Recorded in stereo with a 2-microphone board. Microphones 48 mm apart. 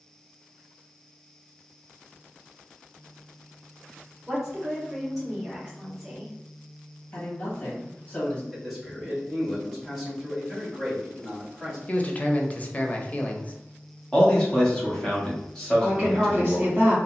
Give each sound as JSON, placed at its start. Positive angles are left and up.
{"t": 4.3, "sound": "a woman speaking", "side_deg": -15, "distance_m": 1.6}
{"t": 7.1, "sound": "a man speaking", "side_deg": 20, "distance_m": 1.4}
{"t": 8.5, "sound": "a man speaking", "side_deg": 0, "distance_m": 1.6}
{"t": 11.9, "sound": "a man speaking", "side_deg": 30, "distance_m": 0.5}
{"t": 14.1, "sound": "a man speaking", "side_deg": 15, "distance_m": 1.1}
{"t": 15.8, "sound": "a woman speaking", "side_deg": -40, "distance_m": 1.9}